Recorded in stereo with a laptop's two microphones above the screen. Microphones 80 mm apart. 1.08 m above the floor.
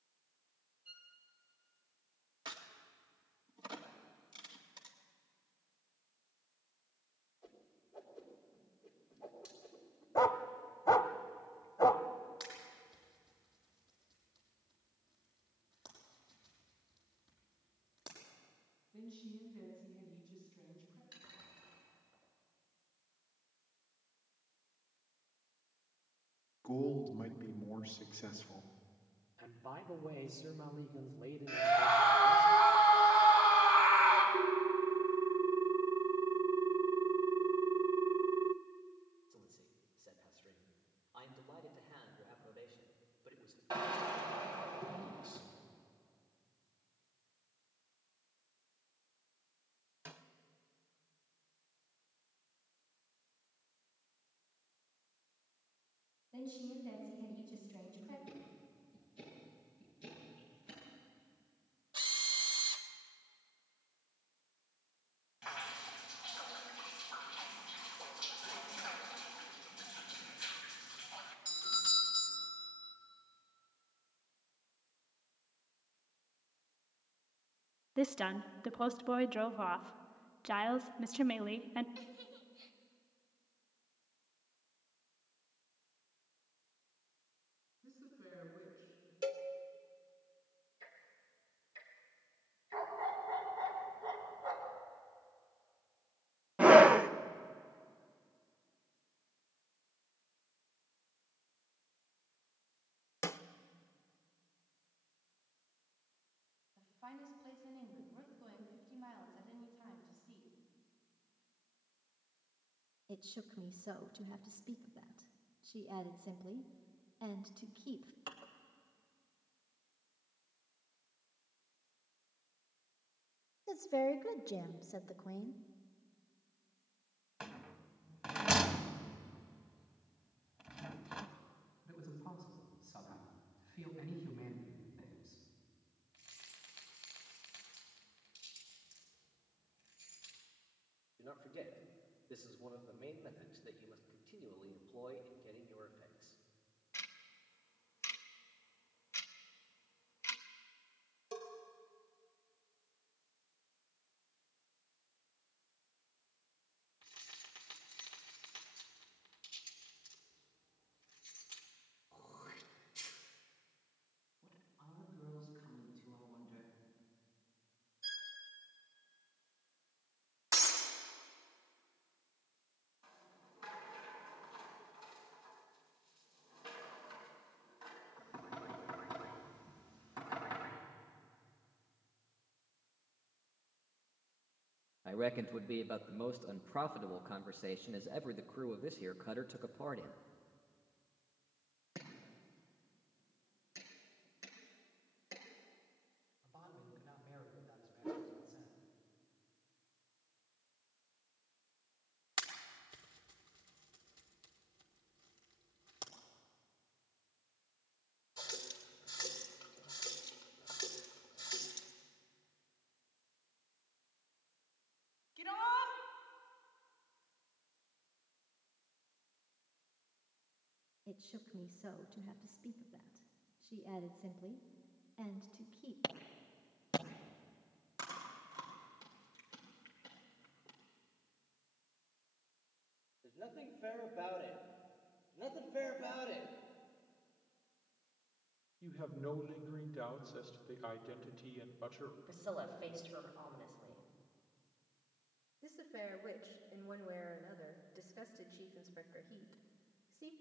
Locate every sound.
0.8 s a violin: 15° right (ahead or behind), 1.9 m
2.5 s a crack: 75° right (ahead or behind), 2 m
7.4 s a whoosh: 10° right (ahead or behind), 3.5 m
10.2 s a dog barking: 50° left (ahead or behind), 0.9 m
12.4 s a pop: 70° right (ahead or behind), 6 m
18.9 s a woman speaking: 80° right, 9.5 m
21.1 s dishes clattering: 65° right (ahead or behind), 7.5 m
26.6 s a man speaking: 25° left (ahead or behind), 1.7 m
29.4 s a man speaking: 50° right (ahead or behind), 2 m
31.5 s a scream: 25° right (ahead or behind), 5.5 m
34.3 s a ringtone: 50° right (ahead or behind), 0.6 m
39.3 s a man speaking: 85° right, 3 m
43.7 s a drill: 65° right (ahead or behind), 3 m
50.0 s a snare drum: 30° right (ahead or behind), 1.4 m
56.3 s a woman speaking: 65° right (ahead or behind), 6.5 m
58.3 s ticking: 75° right (ahead or behind), 9 m
61.9 s a drill: 80° right, 1.1 m
65.4 s dripping: 10° right (ahead or behind), 1.9 m
71.5 s a doorbell: 65° right (ahead or behind), 1.6 m
78.0 s a woman speaking: 5° right (ahead or behind), 0.7 m
82.0 s a giggle: 45° right (ahead or behind), 1.9 m
87.8 s a woman speaking: 50° right (ahead or behind), 8.5 m
89.2 s a cowbell: 70° right (ahead or behind), 1.5 m
90.8 s ticking: 70° right (ahead or behind), 3.5 m
92.7 s a dog barking: 65° right (ahead or behind), 2 m
96.6 s a scream: 20° right (ahead or behind), 0.5 m
103.2 s a snare drum: 35° left (ahead or behind), 0.6 m
106.8 s a woman speaking: 85° right, 6 m
113.1 s a woman speaking: 75° right (ahead or behind), 1.2 m
118.3 s dishes clattering: 80° right, 1.4 m
123.7 s a woman speaking: 40° left (ahead or behind), 0.8 m
127.4 s a rattle: 10° right (ahead or behind), 1.2 m
131.8 s a man speaking: 25° right (ahead or behind), 7 m
136.1 s keys jangling: 55° right (ahead or behind), 5 m
141.2 s a man speaking: 80° right, 3 m
146.9 s ticking: 30° left (ahead or behind), 0.7 m
151.3 s a bell: 80° right, 5 m
157.0 s keys jangling: 90° right, 2.5 m
162.1 s throat clearing: 5° left (ahead or behind), 2.5 m
164.4 s a woman speaking: 70° right (ahead or behind), 7.5 m
168.0 s a violin: 45° right (ahead or behind), 6 m
170.5 s breaking glass: 40° right (ahead or behind), 3.5 m
173.0 s a rattle: 85° right, 5.5 m
178.2 s knocking: 65° right (ahead or behind), 4.5 m
185.1 s a man speaking: 25° right (ahead or behind), 0.7 m
191.9 s chopping: 45° right (ahead or behind), 4 m
196.4 s a man speaking: 65° right (ahead or behind), 6.5 m
198.0 s a whoosh: 10° right (ahead or behind), 1.4 m
202.4 s a pop: 80° right, 1.6 m
208.4 s a running tap: 55° left (ahead or behind), 1.6 m
215.4 s a shout: 55° left (ahead or behind), 2.5 m
221.1 s a woman speaking: 15° right (ahead or behind), 0.9 m
226.0 s a clap: 60° left (ahead or behind), 0.6 m
228.0 s chewing: 60° right (ahead or behind), 3 m
233.2 s a man speaking: 30° right (ahead or behind), 2.5 m
238.8 s a woman speaking: 5° right (ahead or behind), 1.8 m
242.3 s a woman speaking: 75° right (ahead or behind), 4 m
245.6 s a woman speaking: 45° right (ahead or behind), 2 m